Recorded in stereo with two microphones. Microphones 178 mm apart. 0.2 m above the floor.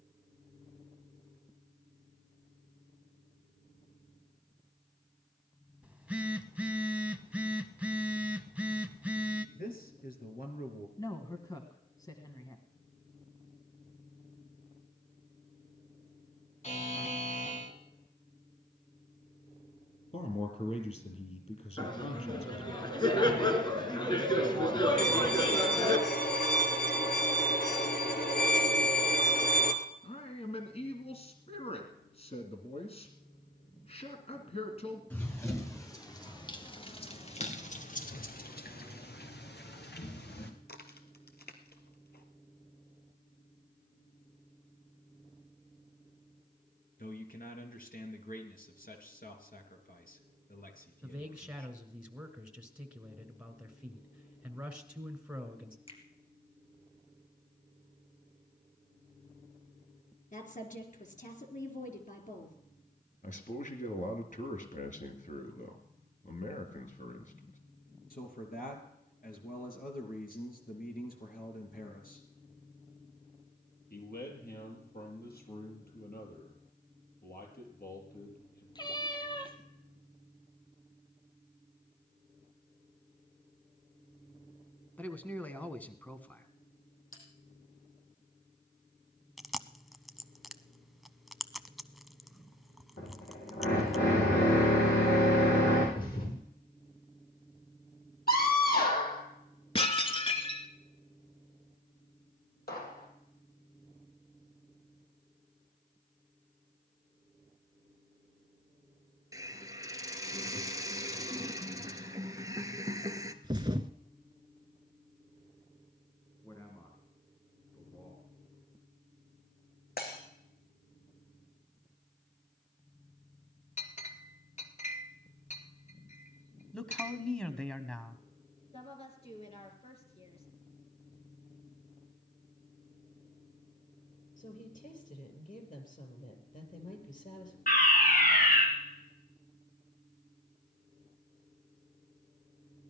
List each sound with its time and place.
5.8 s a phone buzzing: 10° right (ahead or behind), 1.0 m
9.6 s a man speaking: 60° left (ahead or behind), 3.5 m
11.0 s a woman speaking: 20° left (ahead or behind), 1.4 m
16.6 s a buzzer: 45° left (ahead or behind), 2 m
20.1 s a man speaking: 40° left (ahead or behind), 4 m
21.8 s laughter: 30° left (ahead or behind), 3 m
25.0 s a violin: 75° left (ahead or behind), 1.9 m
30.0 s a man speaking: 40° left (ahead or behind), 2.5 m
35.1 s running footsteps: 10° left (ahead or behind), 4.5 m; by 40.5 s 80° left, 3.5 m
40.6 s a crack: 75° left (ahead or behind), 2.0 m
47.0 s a man speaking: 60° left (ahead or behind), 3.5 m
51.0 s a man speaking: 5° right (ahead or behind), 2.5 m
55.9 s a finger snap: 35° left (ahead or behind), 3.5 m
60.3 s a woman speaking: 50° left (ahead or behind), 3.5 m
63.2 s a man speaking: 50° left (ahead or behind), 2.5 m
68.1 s a man speaking: 60° left (ahead or behind), 3 m
73.9 s a man speaking: 65° left (ahead or behind), 5.5 m
78.8 s a cat meowing: 25° left (ahead or behind), 1.8 m
85.0 s a man speaking: 10° left (ahead or behind), 1.3 m
87.1 s a bell: 50° left (ahead or behind), 5.5 m
89.4 s chewing: centre (ahead or behind), 0.6 m
93.0 s a drill: 85° left, 7 m
96.0 s a thud: 55° left (ahead or behind), 5 m
98.3 s a scream: 65° left (ahead or behind), 6.5 m
99.8 s dishes clattering: 35° left (ahead or behind), 1.6 m
102.7 s a gunshot: 70° left (ahead or behind), 6 m
109.3 s a hiss: 20° right (ahead or behind), 1.2 m
113.4 s a thud: 30° right (ahead or behind), 1.0 m
116.4 s a man speaking: 20° left (ahead or behind), 8 m
120.0 s breaking glass: 65° left (ahead or behind), 4 m
123.8 s a clink: 50° left (ahead or behind), 2 m
126.7 s a man speaking: 5° left (ahead or behind), 1.1 m
128.7 s a woman speaking: 35° left (ahead or behind), 3.5 m
134.4 s a woman speaking: 50° left (ahead or behind), 5 m
137.7 s a fire alarm: 60° left (ahead or behind), 4.5 m